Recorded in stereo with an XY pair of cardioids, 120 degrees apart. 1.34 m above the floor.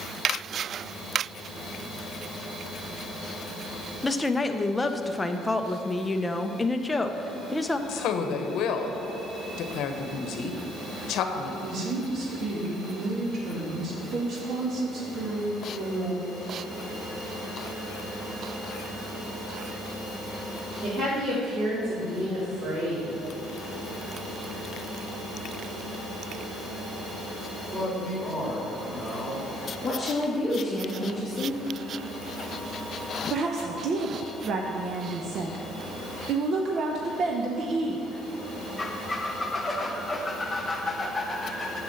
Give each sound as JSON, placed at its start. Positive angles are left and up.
{"t": 4.0, "sound": "a woman speaking", "azimuth_deg": 15, "distance_m": 0.6}
{"t": 7.9, "sound": "a woman speaking", "azimuth_deg": 70, "distance_m": 1.0}
{"t": 11.6, "sound": "a woman speaking", "azimuth_deg": -50, "distance_m": 2.5}
{"t": 20.8, "sound": "a woman speaking", "azimuth_deg": -40, "distance_m": 3.5}
{"t": 27.7, "sound": "a man speaking", "azimuth_deg": 0, "distance_m": 3.5}
{"t": 29.8, "sound": "a woman speaking", "azimuth_deg": 15, "distance_m": 1.7}
{"t": 33.3, "sound": "a woman speaking", "azimuth_deg": -50, "distance_m": 0.7}
{"t": 38.8, "sound": "a squeak", "azimuth_deg": 15, "distance_m": 0.8}